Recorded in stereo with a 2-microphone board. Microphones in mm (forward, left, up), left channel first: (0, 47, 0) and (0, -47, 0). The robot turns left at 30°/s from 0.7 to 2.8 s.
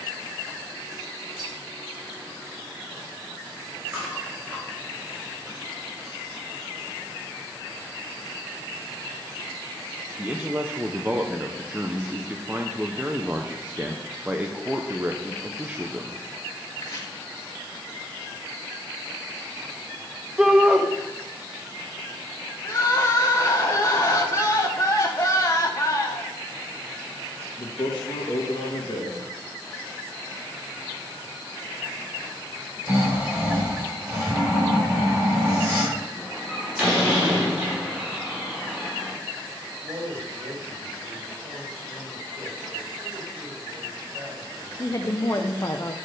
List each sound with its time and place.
1.4 s tapping: 50° right (ahead or behind), 1.4 m
3.9 s chewing: 15° right (ahead or behind), 4 m
10.2 s a man speaking: 15° right (ahead or behind), 0.6 m
16.8 s chopping: 50° left (ahead or behind), 1.6 m
20.4 s a shout: 10° right (ahead or behind), 0.9 m
22.6 s crying: 35° left (ahead or behind), 1.0 m
27.6 s a man speaking: 65° left (ahead or behind), 1.6 m
32.9 s snoring: 10° right (ahead or behind), 4.5 m
36.1 s a door slam: 10° right (ahead or behind), 3 m
39.6 s a man speaking: 65° right (ahead or behind), 2 m
44.8 s a woman speaking: 35° left (ahead or behind), 0.7 m